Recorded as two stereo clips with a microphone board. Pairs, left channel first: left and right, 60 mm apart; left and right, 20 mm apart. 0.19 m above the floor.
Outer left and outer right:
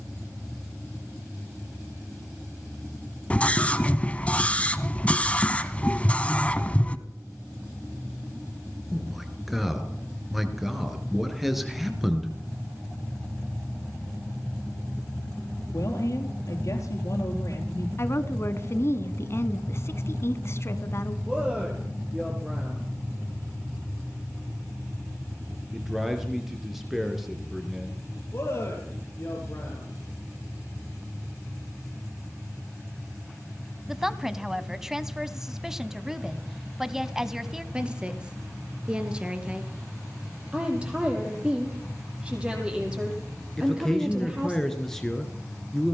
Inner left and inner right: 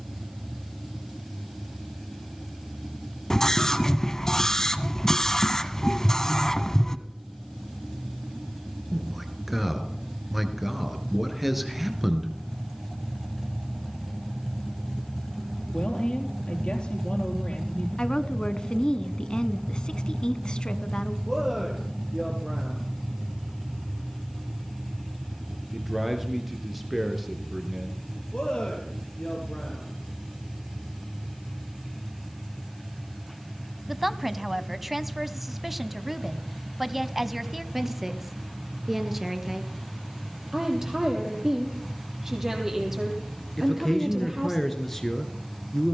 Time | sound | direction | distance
3.3 | a scream | 20° left (ahead or behind) | 1.1 m
8.9 | a man speaking | 5° right (ahead or behind) | 3.5 m
15.7 | a woman speaking | 55° left (ahead or behind) | 3.5 m
18.0 | a woman speaking | 45° left (ahead or behind) | 1.6 m
21.3 | a man speaking | 10° right (ahead or behind) | 5 m
25.7 | a man speaking | 5° right (ahead or behind) | 3.5 m
28.3 | a man speaking | 40° left (ahead or behind) | 5.5 m
33.9 | a woman speaking | 5° right (ahead or behind) | 1.2 m
37.7 | a woman speaking | 15° right (ahead or behind) | 2.5 m
40.5 | a woman speaking | 15° right (ahead or behind) | 7 m
43.6 | a man speaking | 5° left (ahead or behind) | 2.5 m